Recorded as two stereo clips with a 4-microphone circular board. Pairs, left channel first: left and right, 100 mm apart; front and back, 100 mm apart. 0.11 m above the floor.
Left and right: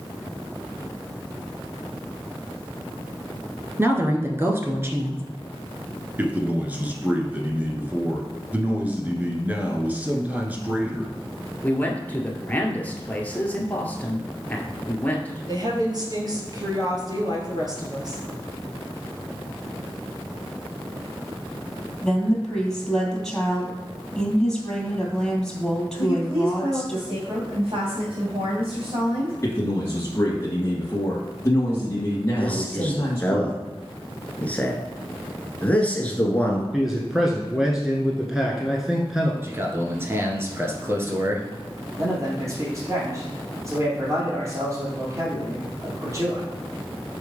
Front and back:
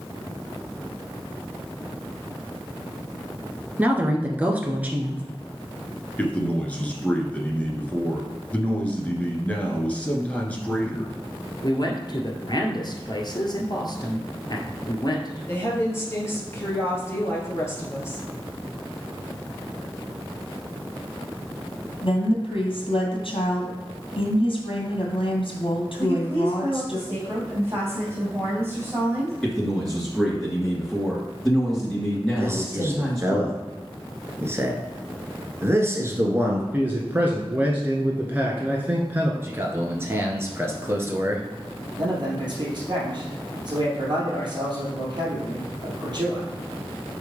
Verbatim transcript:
Now there ain't the ghost of a chance. If the noise was great that he made before, the noise that he made now was seven times greater. We went to the grandest places in Boston, and we went. They have instincts of curiosity like the rest of us. Then the priest led the child in his raiment of lamb's wool to a broad strip of sacrum and fasten it to the horn, Mister Stalling. If the noise was great that he made before, the noise that he made now was ten times greater. He said, "This is the one." He is at present wedged in with the pack, and I think penalty. She got the woman's hands pressed close to her. None of them can speak Spanish, so we have provided ourselves with a vocabulary of Corchua.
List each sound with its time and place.
3.8 s a woman speaking: 125° right, 1.2 m
6.2 s a man speaking: 50° right, 1.4 m
11.6 s a man speaking: 20° left, 1.7 m
15.5 s a woman speaking: 55° right, 2 m
22.0 s a woman speaking: 5° left, 2.5 m
26.0 s a woman speaking: 115° right, 3.5 m
29.4 s a man speaking: 80° left, 1.7 m
32.4 s a man speaking: 150° left, 1.5 m
36.7 s a man speaking: 170° right, 1.4 m
39.4 s a man speaking: 135° right, 1.5 m
42.0 s a man speaking: 145° right, 3 m